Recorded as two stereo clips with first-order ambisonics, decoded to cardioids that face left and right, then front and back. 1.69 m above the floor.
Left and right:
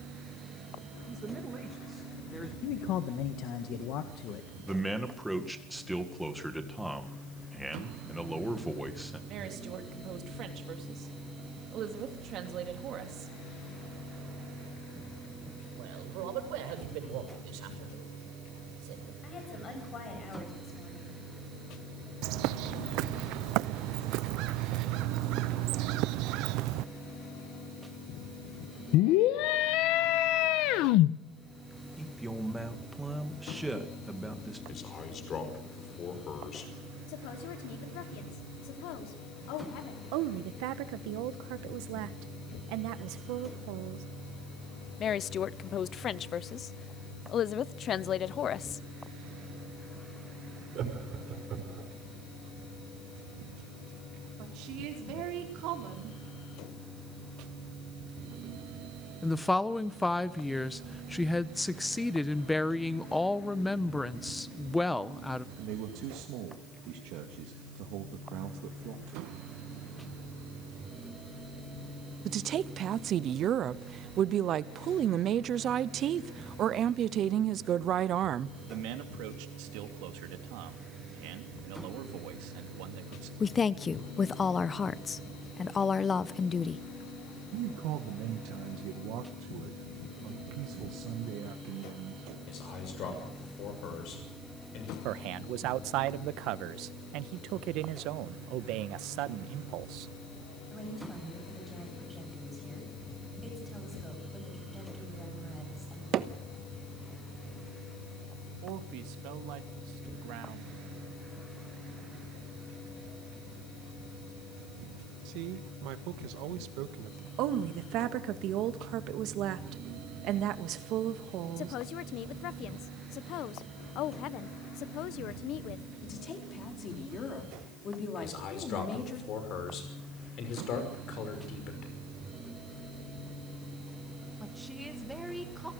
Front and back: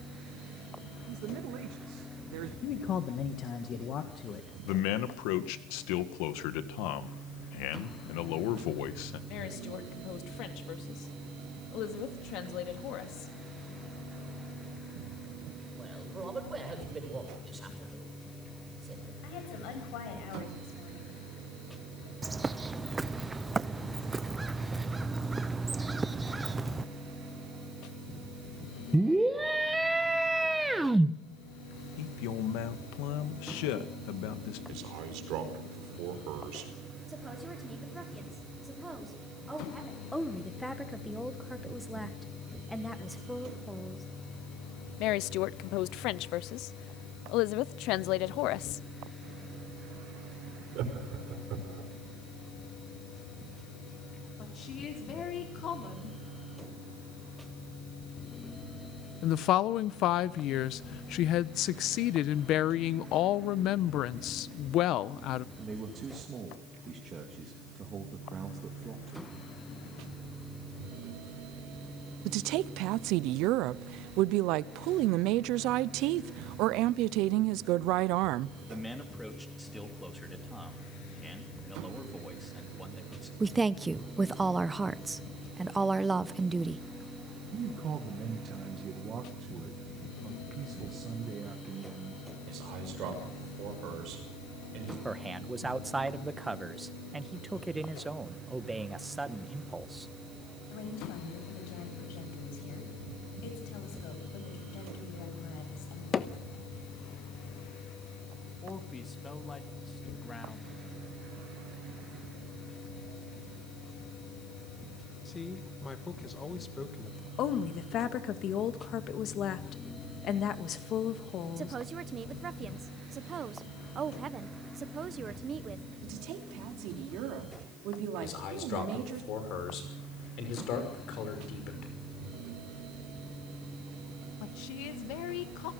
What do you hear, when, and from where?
1.1 s a man speaking: 155° right, 2 m; by 2.5 s 170° left, 1.7 m
2.6 s a man speaking: 55° left, 1.6 m
4.7 s a man speaking: straight ahead, 2.0 m
9.3 s a woman speaking: 40° right, 3 m
15.8 s a man speaking: 105° right, 6.5 m
19.2 s a woman speaking: 25° left, 7.5 m
22.2 s a bird: 105° right, 0.5 m
28.9 s a scream: 95° left, 0.9 m
32.0 s a man speaking: 5° right, 2 m
34.7 s a man speaking: 150° left, 4.5 m
37.1 s a woman speaking: 100° left, 5 m
40.1 s a woman speaking: 90° right, 1.3 m
45.0 s a woman speaking: 30° left, 0.6 m
50.8 s laughter: 145° right, 5.5 m
54.4 s a woman speaking: 60° right, 5 m
59.2 s a woman speaking: 10° left, 0.7 m
65.6 s a man speaking: 115° right, 2.5 m
72.2 s a woman speaking: 145° right, 0.7 m
78.7 s a man speaking: 90° right, 3 m
83.4 s a woman speaking: 120° left, 0.5 m
87.5 s a man speaking: 120° right, 1.6 m
92.5 s a man speaking: 130° left, 7 m
95.0 s a man speaking: 100° right, 1.0 m
100.7 s a woman speaking: straight ahead, 8.5 m
106.1 s hammering: 60° right, 1.0 m
108.6 s a man speaking: 75° right, 1.9 m
115.2 s a man speaking: 75° right, 2 m
117.4 s a woman speaking: 50° right, 1.8 m
121.6 s a woman speaking: 120° left, 0.8 m
126.0 s a woman speaking: 150° left, 4.5 m
128.2 s a man speaking: 45° left, 6 m
134.4 s a woman speaking: 5° right, 1.8 m